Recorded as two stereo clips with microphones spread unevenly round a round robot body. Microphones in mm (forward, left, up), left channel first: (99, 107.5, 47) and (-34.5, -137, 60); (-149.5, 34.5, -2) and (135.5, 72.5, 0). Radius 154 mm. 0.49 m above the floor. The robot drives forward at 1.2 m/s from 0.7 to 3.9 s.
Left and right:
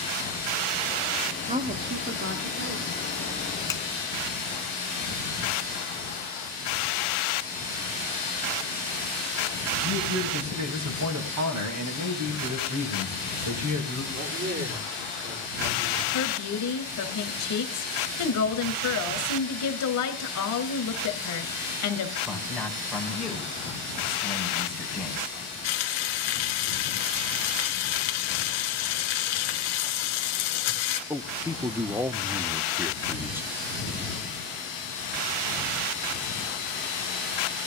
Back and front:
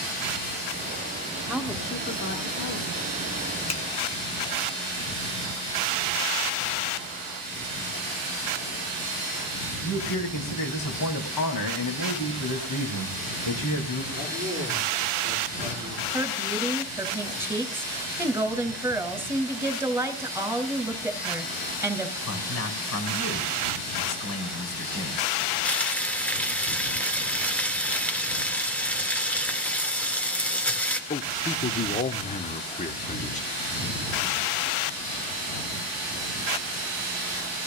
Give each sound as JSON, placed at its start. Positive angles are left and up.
{"t": 1.5, "sound": "a woman speaking", "azimuth_deg": -70, "distance_m": 1.0}
{"t": 3.7, "sound": "a finger snap", "azimuth_deg": 130, "distance_m": 1.4}
{"t": 9.8, "sound": "a man speaking", "azimuth_deg": -145, "distance_m": 4.0}
{"t": 14.1, "sound": "a man speaking", "azimuth_deg": -75, "distance_m": 9.5}
{"t": 16.1, "sound": "a woman speaking", "azimuth_deg": 90, "distance_m": 2.5}
{"t": 22.2, "sound": "a man speaking", "azimuth_deg": 155, "distance_m": 3.5}
{"t": 25.6, "sound": "frying", "azimuth_deg": 100, "distance_m": 2.0}
{"t": 31.1, "sound": "a man speaking", "azimuth_deg": 165, "distance_m": 0.8}